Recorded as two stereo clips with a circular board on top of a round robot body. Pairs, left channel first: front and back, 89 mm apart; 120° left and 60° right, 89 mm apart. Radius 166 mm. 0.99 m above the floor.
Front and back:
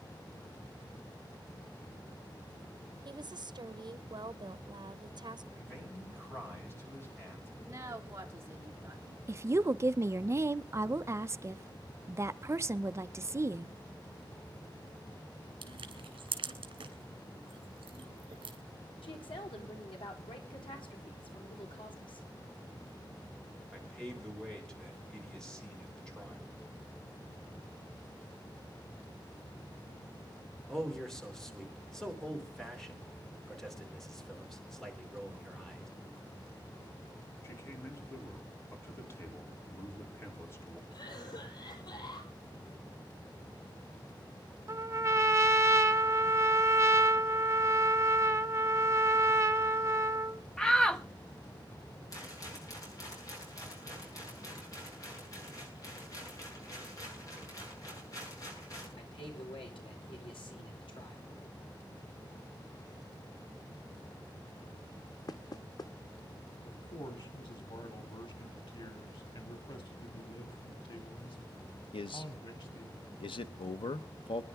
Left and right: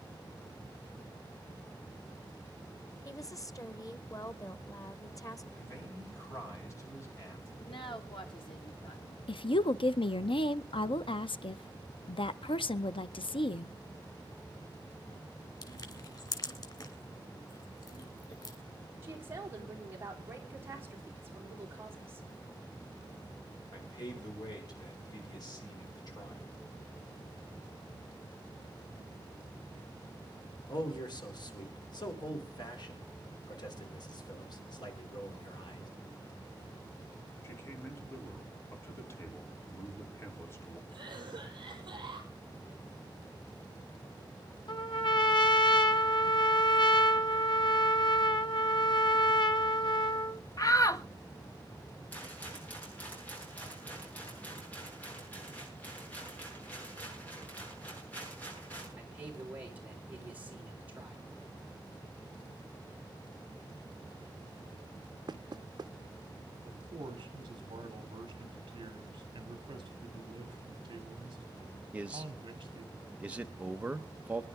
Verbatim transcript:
He was a sturdy, well-built lad with task. Faint cries to his aunt. Now what is it you want? If you will give me your name, I will ask if that person would like to see you. She excelled in bringing about great catastrophes from little causes. I paved the way to that hideous scene of the trial. Oh, you're so sweet. So old-fashioned, protested Missus Phillips, slightly rolling her eyes. She came into the room, up to the table, moved the pamphlets to one. Is, is it over? Falk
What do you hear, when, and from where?
3.0 s a woman speaking: 165° left, 1.1 m
5.5 s a man speaking: 65° left, 9.5 m
7.6 s a woman speaking: 120° left, 2.5 m
9.3 s a woman speaking: 120° left, 0.6 m
15.6 s crushing: 160° left, 3 m
19.0 s a woman speaking: straight ahead, 4 m
23.7 s a man speaking: 80° left, 5 m
30.7 s a man speaking: 85° left, 3 m
37.4 s a man speaking: 60° left, 3.5 m
40.9 s a cough: 30° right, 6.5 m
44.7 s a trumpet: 125° left, 1.5 m
50.6 s a shout: 80° left, 1.3 m
52.1 s a rattle: 45° left, 9 m
59.0 s a man speaking: 10° left, 4.5 m
65.3 s knocking: 35° right, 0.9 m
66.6 s a man speaking: 30° right, 3 m
71.9 s a man speaking: 15° left, 0.8 m